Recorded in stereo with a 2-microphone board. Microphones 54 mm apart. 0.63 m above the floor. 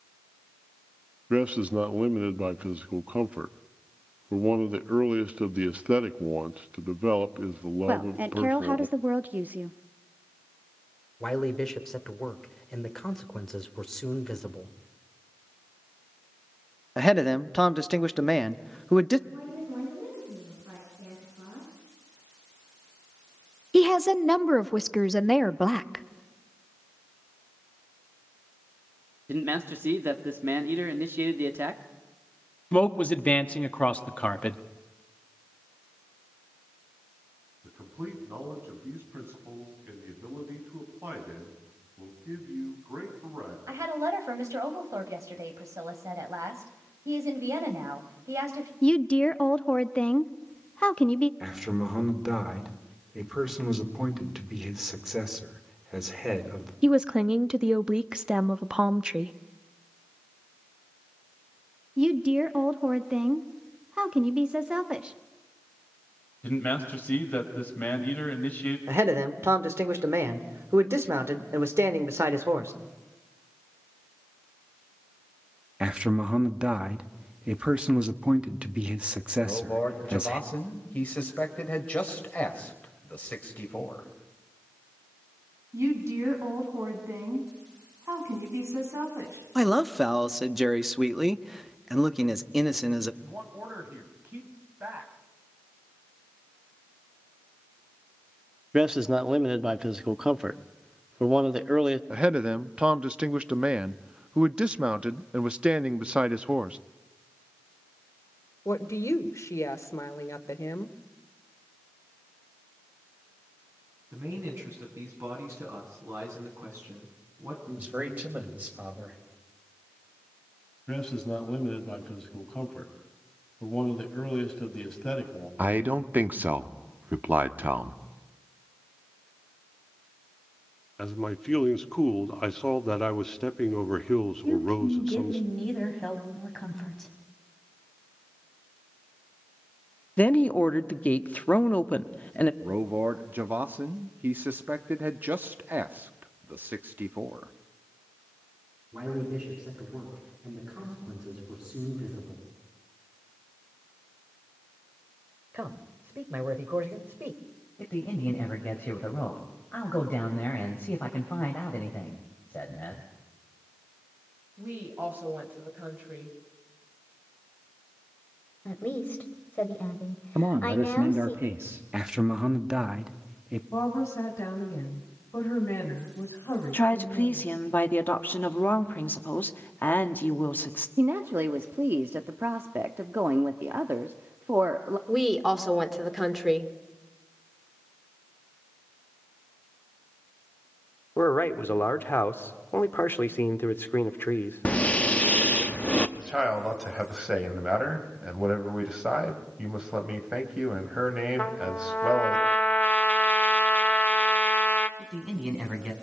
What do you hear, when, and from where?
1.3 s a man speaking: 25° right (ahead or behind), 0.6 m
7.9 s a woman speaking: 30° right (ahead or behind), 0.7 m
11.2 s a man speaking: 10° left (ahead or behind), 1.8 m
17.0 s a man speaking: 5° left (ahead or behind), 0.7 m
19.3 s a woman speaking: 80° right, 8.5 m
23.7 s a woman speaking: 5° left (ahead or behind), 0.5 m
29.3 s a man speaking: 45° right (ahead or behind), 1.3 m
32.7 s a man speaking: 25° left (ahead or behind), 1.0 m
37.6 s a man speaking: 50° right (ahead or behind), 6 m
43.7 s a woman speaking: 75° right (ahead or behind), 3 m
48.8 s a woman speaking: 25° left (ahead or behind), 0.6 m
51.4 s a man speaking: 10° right (ahead or behind), 2 m
56.8 s a woman speaking: 15° right (ahead or behind), 0.6 m
62.0 s a woman speaking: 20° right (ahead or behind), 1.0 m
66.4 s a man speaking: 35° left (ahead or behind), 3.5 m
68.9 s a man speaking: 60° right (ahead or behind), 1.8 m
75.8 s a man speaking: 20° right (ahead or behind), 0.8 m
79.4 s a man speaking: 30° left (ahead or behind), 4 m
85.7 s a woman speaking: 60° right (ahead or behind), 5.5 m
89.5 s a man speaking: 5° right (ahead or behind), 0.8 m
93.2 s a man speaking: 40° right (ahead or behind), 4 m
98.7 s a man speaking: 15° right (ahead or behind), 0.8 m
102.1 s a man speaking: 20° right (ahead or behind), 0.5 m
108.7 s a woman speaking: 70° left (ahead or behind), 1.6 m
114.1 s a man speaking: 60° right (ahead or behind), 7.5 m
117.7 s a man speaking: 30° right (ahead or behind), 3.5 m
120.9 s a man speaking: 15° left (ahead or behind), 4.5 m
125.6 s a man speaking: 35° right (ahead or behind), 0.8 m
131.0 s a man speaking: 10° left (ahead or behind), 0.9 m
134.4 s a woman speaking: 10° left (ahead or behind), 5 m
140.2 s a woman speaking: 30° left (ahead or behind), 0.7 m
142.6 s a man speaking: 35° right (ahead or behind), 0.8 m
148.9 s a man speaking: 40° right (ahead or behind), 7.5 m
155.5 s a man speaking: 45° right (ahead or behind), 2 m
157.8 s a man speaking: 35° left (ahead or behind), 2.5 m
164.6 s a woman speaking: 40° right (ahead or behind), 4 m
168.7 s a woman speaking: 35° left (ahead or behind), 3.5 m
170.3 s a man speaking: 50° right (ahead or behind), 0.8 m
171.9 s a man speaking: 15° right (ahead or behind), 1.0 m
173.7 s a woman speaking: 70° left (ahead or behind), 3 m
176.7 s a woman speaking: 40° left (ahead or behind), 1.2 m
181.0 s a woman speaking: 45° right (ahead or behind), 0.9 m
185.1 s a woman speaking: 5° right (ahead or behind), 1.9 m
191.2 s a man speaking: 45° left (ahead or behind), 1.3 m
194.7 s breathing: 30° left (ahead or behind), 0.8 m
196.2 s a man speaking: 15° right (ahead or behind), 3 m
201.4 s a trumpet: 30° left (ahead or behind), 1.0 m
205.0 s a man speaking: 10° right (ahead or behind), 5 m